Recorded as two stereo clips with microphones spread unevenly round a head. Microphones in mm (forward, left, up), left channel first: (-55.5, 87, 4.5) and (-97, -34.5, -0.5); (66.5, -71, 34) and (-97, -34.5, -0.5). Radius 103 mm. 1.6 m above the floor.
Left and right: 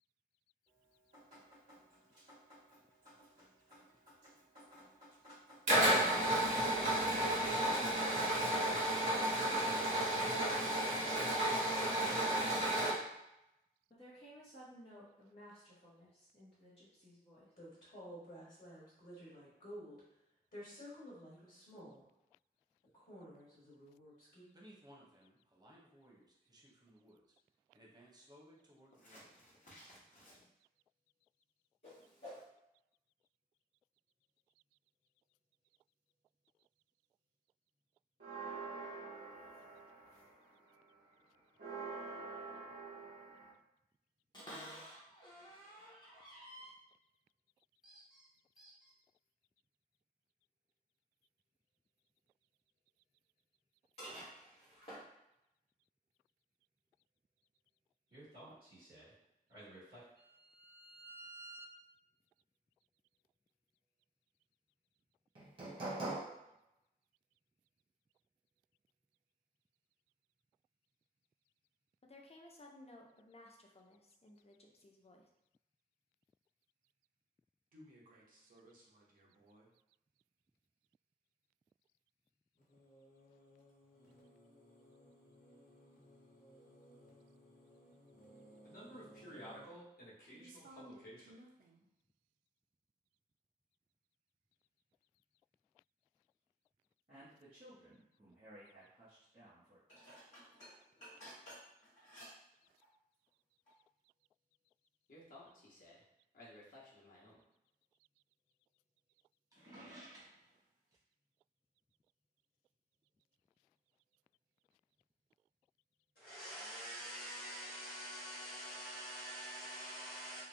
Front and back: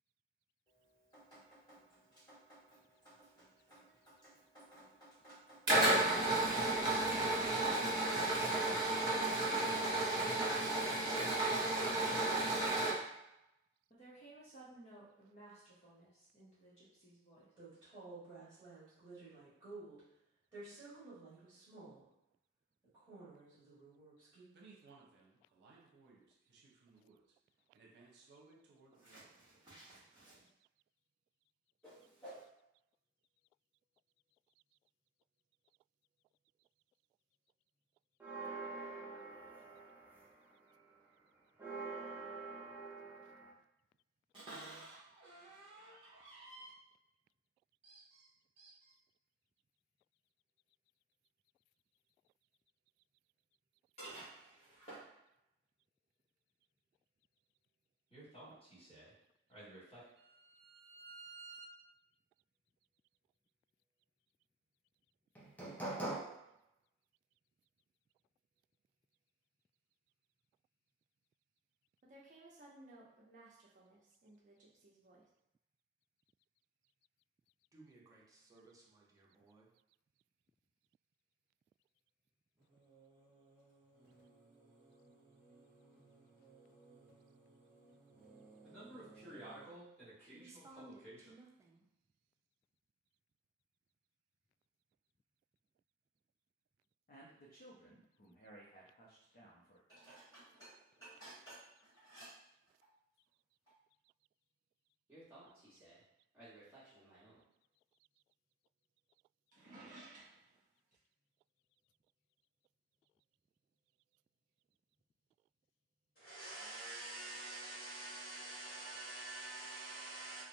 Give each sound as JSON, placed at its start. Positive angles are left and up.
{"t": 0.7, "sound": "dripping", "azimuth_deg": -65, "distance_m": 1.4}
{"t": 5.7, "sound": "a drill", "azimuth_deg": -125, "distance_m": 1.7}
{"t": 13.9, "sound": "a woman speaking", "azimuth_deg": 25, "distance_m": 0.7}
{"t": 17.6, "sound": "a woman speaking", "azimuth_deg": 90, "distance_m": 1.2}
{"t": 24.5, "sound": "a man speaking", "azimuth_deg": -170, "distance_m": 0.8}
{"t": 28.9, "sound": "scissors", "azimuth_deg": 90, "distance_m": 0.7}
{"t": 31.8, "sound": "a whoosh", "azimuth_deg": 60, "distance_m": 0.9}
{"t": 38.2, "sound": "a bell", "azimuth_deg": -110, "distance_m": 0.7}
{"t": 44.3, "sound": "a cupboard door", "azimuth_deg": 100, "distance_m": 0.8}
{"t": 47.8, "sound": "a squeak", "azimuth_deg": 165, "distance_m": 0.5}
{"t": 54.0, "sound": "dishes clattering", "azimuth_deg": 30, "distance_m": 1.0}
{"t": 58.1, "sound": "a man speaking", "azimuth_deg": -65, "distance_m": 1.6}
{"t": 60.2, "sound": "a violin", "azimuth_deg": -80, "distance_m": 1.4}
{"t": 65.3, "sound": "hammering", "azimuth_deg": -75, "distance_m": 0.5}
{"t": 72.0, "sound": "a woman speaking", "azimuth_deg": 115, "distance_m": 0.5}
{"t": 77.7, "sound": "a man speaking", "azimuth_deg": -120, "distance_m": 0.7}
{"t": 82.6, "sound": "singing", "azimuth_deg": 85, "distance_m": 0.9}
{"t": 88.6, "sound": "a man speaking", "azimuth_deg": 75, "distance_m": 1.1}
{"t": 90.3, "sound": "a woman speaking", "azimuth_deg": -115, "distance_m": 0.5}
{"t": 97.1, "sound": "a man speaking", "azimuth_deg": -55, "distance_m": 0.5}
{"t": 99.9, "sound": "dishes clattering", "azimuth_deg": 50, "distance_m": 1.5}
{"t": 105.1, "sound": "a man speaking", "azimuth_deg": 85, "distance_m": 0.9}
{"t": 109.5, "sound": "a drawer", "azimuth_deg": -160, "distance_m": 1.1}
{"t": 116.2, "sound": "a blender", "azimuth_deg": 40, "distance_m": 0.9}